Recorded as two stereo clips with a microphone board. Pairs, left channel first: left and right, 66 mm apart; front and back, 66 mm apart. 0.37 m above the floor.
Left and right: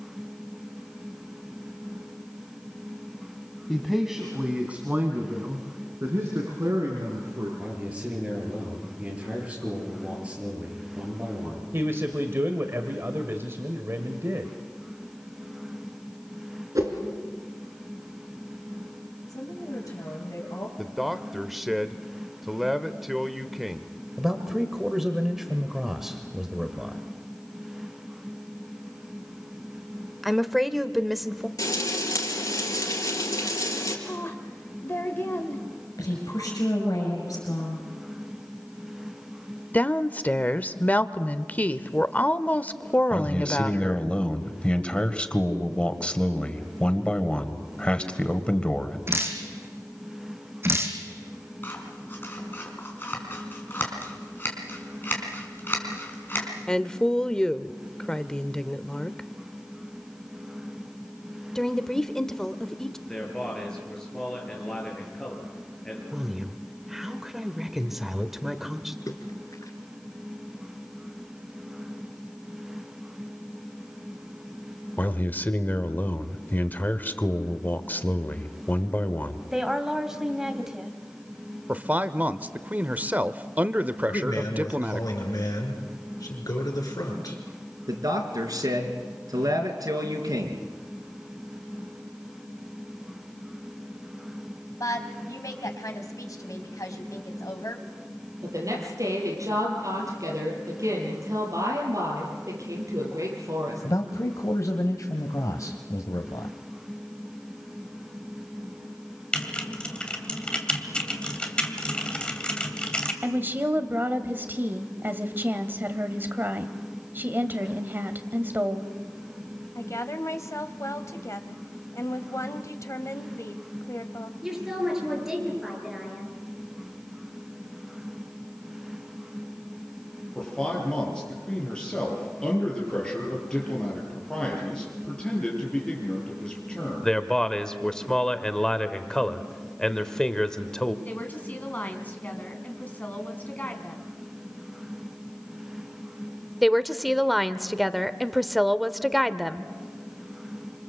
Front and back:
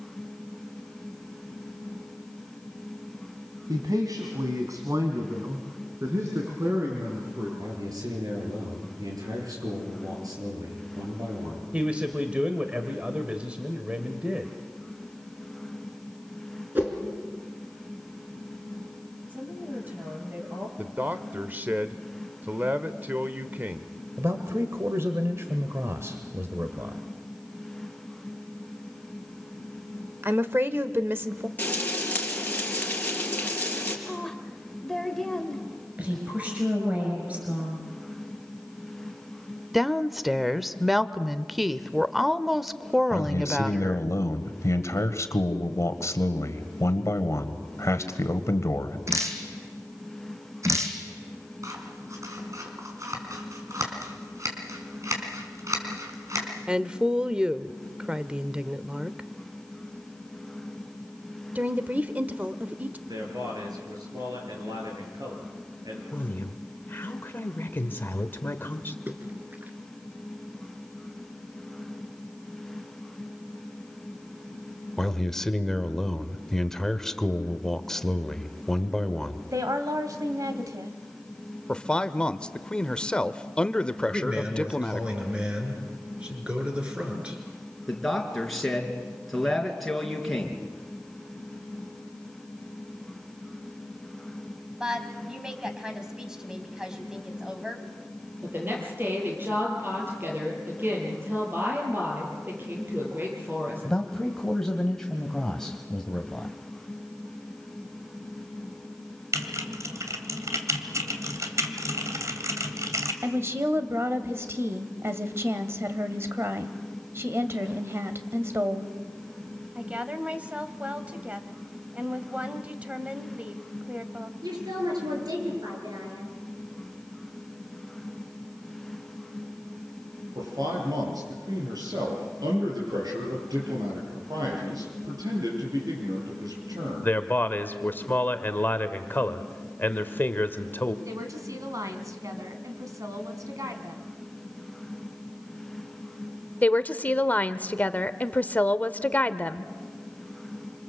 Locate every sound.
3.7 s a man speaking: 175° left, 2.5 m; by 7.5 s 125° right, 5.5 m
7.6 s a man speaking: 160° right, 9 m
11.7 s a man speaking: 115° right, 1.7 m
16.8 s a whoosh: 120° right, 4 m
19.3 s a woman speaking: 125° left, 6.5 m
20.8 s a man speaking: 175° right, 1.0 m
24.2 s a man speaking: 170° right, 1.7 m
30.2 s a woman speaking: straight behind, 1.1 m
31.6 s frying: 65° left, 4 m
34.1 s a woman speaking: 80° left, 1.5 m
36.0 s a woman speaking: 110° left, 6.5 m
39.7 s a woman speaking: 95° left, 0.8 m
43.1 s a man speaking: 20° left, 1.9 m
49.1 s dripping: 140° right, 3.5 m
51.6 s scissors: 145° left, 4.5 m
56.7 s a woman speaking: 135° left, 0.8 m
61.5 s a woman speaking: 160° left, 0.9 m
63.1 s a man speaking: 170° left, 7 m
66.1 s a woman speaking: 5° right, 1.0 m
69.1 s a splash: 120° left, 2 m
75.0 s a man speaking: 75° left, 1.2 m
79.5 s a woman speaking: 170° right, 2.5 m
81.7 s a man speaking: 60° right, 0.8 m
84.1 s a man speaking: 105° left, 6 m
87.9 s a man speaking: 90° right, 4.5 m
94.8 s a woman speaking: 100° left, 3 m
98.4 s a woman speaking: 120° right, 8.5 m
103.8 s a man speaking: 80° left, 1.6 m
109.3 s typing on a keyboard: 160° left, 2 m
113.2 s a woman speaking: 140° right, 1.7 m
119.8 s a woman speaking: 115° left, 1.7 m
124.4 s a woman speaking: 175° right, 6.5 m
130.3 s a man speaking: 165° left, 8.5 m
137.0 s a man speaking: 20° left, 1.5 m
141.1 s a woman speaking: 155° left, 3 m
146.6 s a woman speaking: straight ahead, 0.9 m